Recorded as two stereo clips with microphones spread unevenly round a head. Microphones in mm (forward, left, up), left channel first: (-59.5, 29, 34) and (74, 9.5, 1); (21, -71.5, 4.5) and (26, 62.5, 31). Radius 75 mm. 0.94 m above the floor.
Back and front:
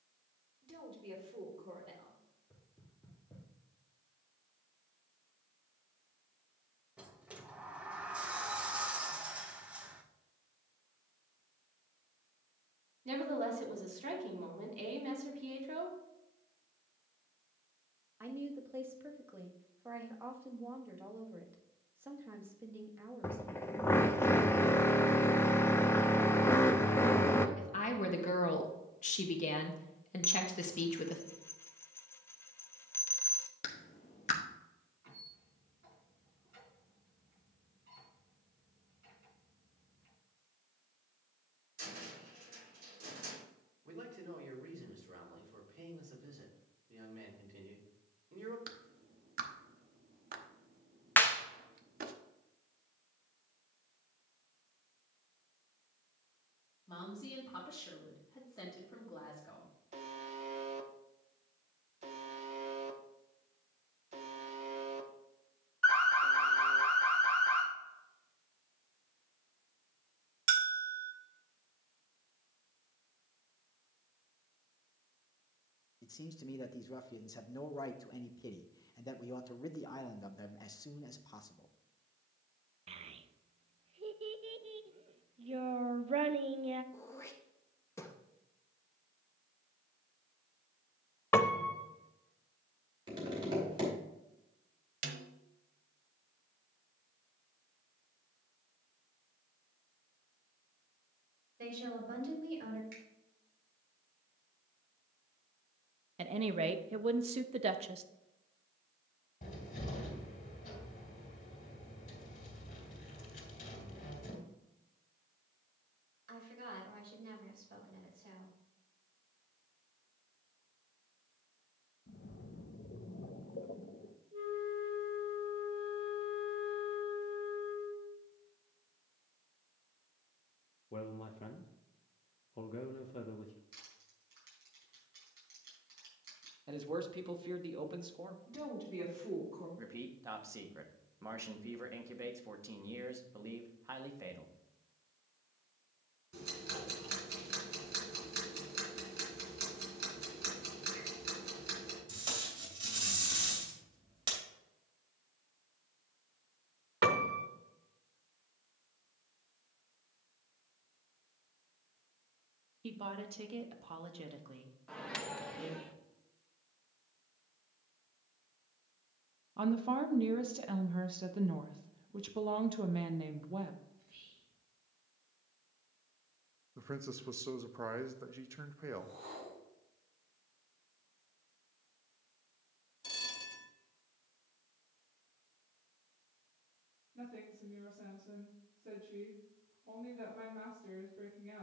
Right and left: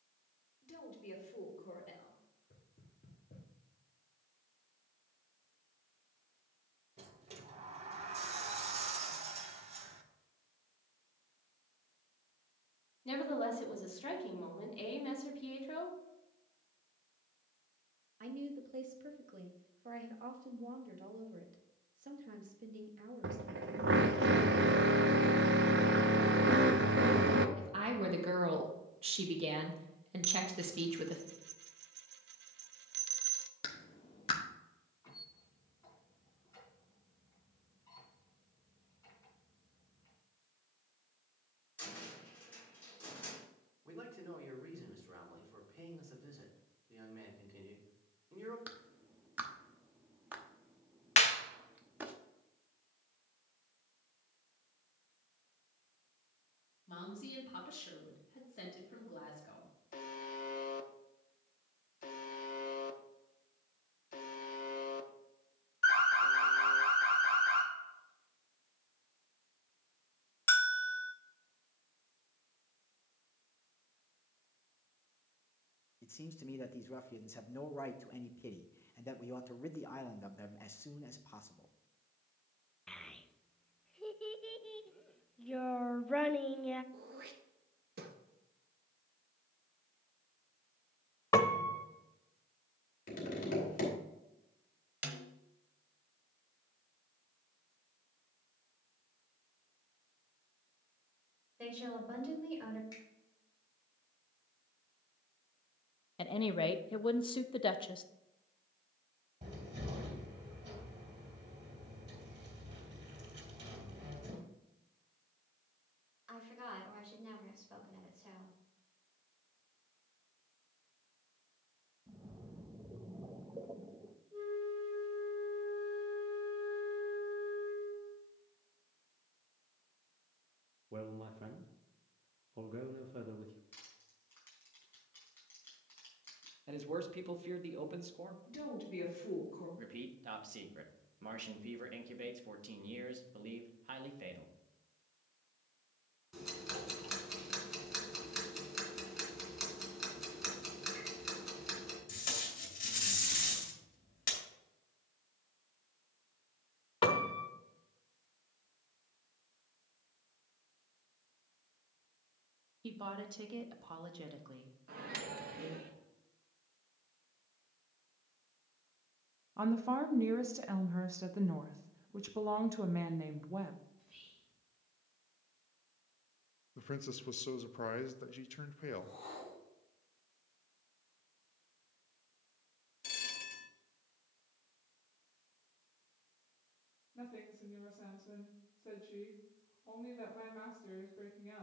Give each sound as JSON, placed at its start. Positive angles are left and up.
{"t": 0.6, "sound": "a woman speaking", "azimuth_deg": -65, "distance_m": 3.0}
{"t": 2.5, "sound": "knocking", "azimuth_deg": -110, "distance_m": 1.7}
{"t": 7.0, "sound": "a sliding door", "azimuth_deg": 55, "distance_m": 0.9}
{"t": 13.1, "sound": "a woman speaking", "azimuth_deg": -50, "distance_m": 2.0}
{"t": 18.2, "sound": "a woman speaking", "azimuth_deg": 60, "distance_m": 1.5}
{"t": 23.2, "sound": "a drill", "azimuth_deg": 100, "distance_m": 0.6}
{"t": 27.6, "sound": "a woman speaking", "azimuth_deg": 140, "distance_m": 1.2}
{"t": 30.2, "sound": "dishes clattering", "azimuth_deg": 95, "distance_m": 0.5}
{"t": 33.6, "sound": "a clap", "azimuth_deg": -140, "distance_m": 1.0}
{"t": 35.0, "sound": "a squeak", "azimuth_deg": -25, "distance_m": 3.5}
{"t": 41.8, "sound": "a cupboard door", "azimuth_deg": -15, "distance_m": 3.5}
{"t": 43.9, "sound": "a man speaking", "azimuth_deg": 15, "distance_m": 2.5}
{"t": 48.7, "sound": "a clap", "azimuth_deg": 10, "distance_m": 1.0}
{"t": 51.2, "sound": "a clap", "azimuth_deg": -105, "distance_m": 0.9}
{"t": 56.9, "sound": "a woman speaking", "azimuth_deg": -120, "distance_m": 2.0}
{"t": 59.9, "sound": "a buzzer", "azimuth_deg": -60, "distance_m": 0.7}
{"t": 65.8, "sound": "an alarm", "azimuth_deg": -105, "distance_m": 1.8}
{"t": 70.5, "sound": "a bell", "azimuth_deg": -20, "distance_m": 0.7}
{"t": 76.0, "sound": "a man speaking", "azimuth_deg": -125, "distance_m": 0.6}
{"t": 82.9, "sound": "a child speaking", "azimuth_deg": -15, "distance_m": 0.6}
{"t": 86.9, "sound": "throat clearing", "azimuth_deg": 95, "distance_m": 1.0}
{"t": 91.3, "sound": "a piano", "azimuth_deg": -165, "distance_m": 0.7}
{"t": 93.1, "sound": "tapping", "azimuth_deg": -70, "distance_m": 2.5}
{"t": 95.0, "sound": "a snare drum", "azimuth_deg": 20, "distance_m": 1.1}
{"t": 101.6, "sound": "a woman speaking", "azimuth_deg": 10, "distance_m": 4.0}
{"t": 102.9, "sound": "a finger snap", "azimuth_deg": -30, "distance_m": 2.5}
{"t": 106.2, "sound": "a woman speaking", "azimuth_deg": -45, "distance_m": 0.7}
{"t": 109.4, "sound": "a cupboard door", "azimuth_deg": 140, "distance_m": 2.5}
{"t": 116.3, "sound": "a woman speaking", "azimuth_deg": 5, "distance_m": 4.0}
{"t": 122.1, "sound": "a splash", "azimuth_deg": 165, "distance_m": 0.6}
{"t": 124.3, "sound": "a flute", "azimuth_deg": 0, "distance_m": 4.5}
{"t": 130.9, "sound": "a man speaking", "azimuth_deg": 130, "distance_m": 0.7}
{"t": 133.7, "sound": "crushing", "azimuth_deg": -15, "distance_m": 4.0}
{"t": 136.7, "sound": "a man speaking", "azimuth_deg": 45, "distance_m": 1.1}
{"t": 138.5, "sound": "a woman speaking", "azimuth_deg": -75, "distance_m": 2.5}
{"t": 139.8, "sound": "a man speaking", "azimuth_deg": 55, "distance_m": 1.2}
{"t": 146.3, "sound": "ticking", "azimuth_deg": 5, "distance_m": 3.0}
{"t": 152.1, "sound": "tape being pulled", "azimuth_deg": -70, "distance_m": 2.5}
{"t": 157.0, "sound": "a piano", "azimuth_deg": -40, "distance_m": 1.0}
{"t": 162.8, "sound": "a woman speaking", "azimuth_deg": 30, "distance_m": 1.2}
{"t": 164.9, "sound": "a microwave", "azimuth_deg": 80, "distance_m": 0.9}
{"t": 169.6, "sound": "a woman speaking", "azimuth_deg": 15, "distance_m": 0.7}
{"t": 174.0, "sound": "whispering", "azimuth_deg": 0, "distance_m": 4.0}
{"t": 176.8, "sound": "a man speaking", "azimuth_deg": -70, "distance_m": 0.5}
{"t": 179.0, "sound": "a whoosh", "azimuth_deg": -45, "distance_m": 3.0}
{"t": 183.0, "sound": "a bell", "azimuth_deg": -125, "distance_m": 0.6}
{"t": 187.2, "sound": "a woman speaking", "azimuth_deg": -30, "distance_m": 2.0}